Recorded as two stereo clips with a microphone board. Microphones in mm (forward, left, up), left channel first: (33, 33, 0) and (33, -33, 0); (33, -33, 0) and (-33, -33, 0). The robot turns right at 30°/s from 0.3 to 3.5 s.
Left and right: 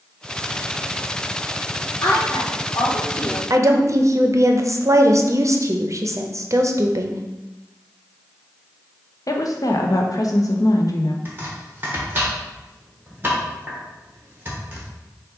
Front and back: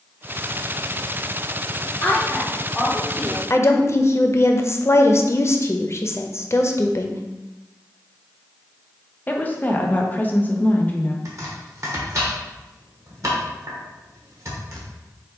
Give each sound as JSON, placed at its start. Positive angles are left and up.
{"t": 2.0, "sound": "a woman speaking", "azimuth_deg": 65, "distance_m": 0.9}
{"t": 3.5, "sound": "a woman speaking", "azimuth_deg": -50, "distance_m": 0.6}
{"t": 9.3, "sound": "a woman speaking", "azimuth_deg": 65, "distance_m": 0.7}
{"t": 11.2, "sound": "chopping", "azimuth_deg": -145, "distance_m": 1.2}